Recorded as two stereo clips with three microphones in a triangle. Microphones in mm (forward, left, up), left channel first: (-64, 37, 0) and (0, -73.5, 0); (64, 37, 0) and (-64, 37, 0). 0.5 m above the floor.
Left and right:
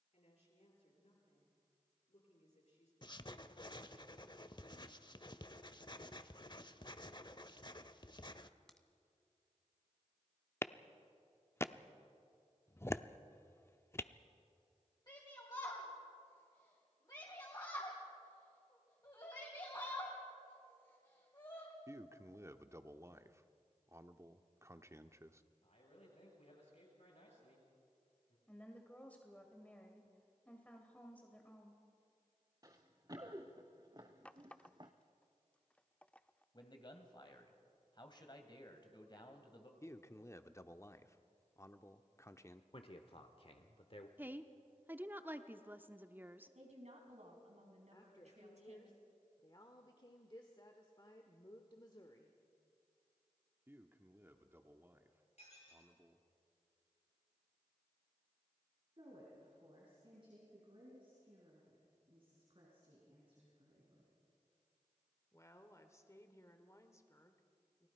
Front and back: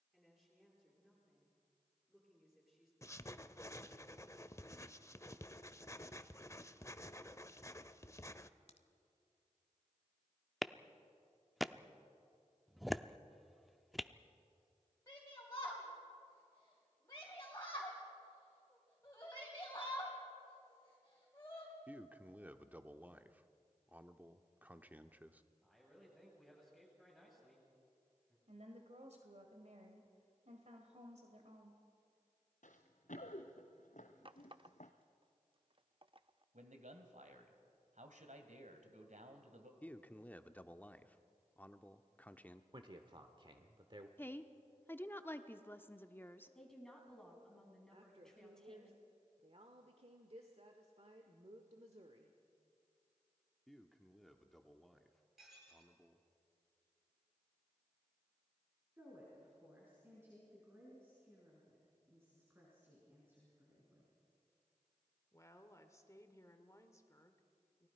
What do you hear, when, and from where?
0.1 s a woman speaking: 95° left, 8 m
3.0 s writing: 70° left, 0.6 m
8.7 s a crack: 35° left, 1.1 m
10.6 s a clap: 90° left, 0.5 m
15.1 s a shout: 65° left, 3 m
21.9 s a man speaking: 110° right, 0.8 m
25.6 s a man speaking: 90° left, 9 m
28.5 s a woman speaking: 160° right, 2 m
32.6 s running footsteps: straight ahead, 2.5 m; by 34.9 s 10° right, 1.3 m
34.2 s a running tap: 160° right, 0.5 m
36.5 s a man speaking: 175° left, 2.5 m
39.8 s a man speaking: 70° left, 0.8 m
42.7 s a man speaking: 145° left, 1.2 m
44.2 s a woman speaking: 30° right, 0.8 m
46.5 s a woman speaking: 85° right, 4.5 m
47.9 s a woman speaking: 165° left, 1.4 m
53.7 s a man speaking: 85° right, 1.1 m
55.4 s dishes clattering: 95° left, 6.5 m
59.0 s a woman speaking: 110° right, 5.5 m
65.3 s a woman speaking: 60° left, 1.6 m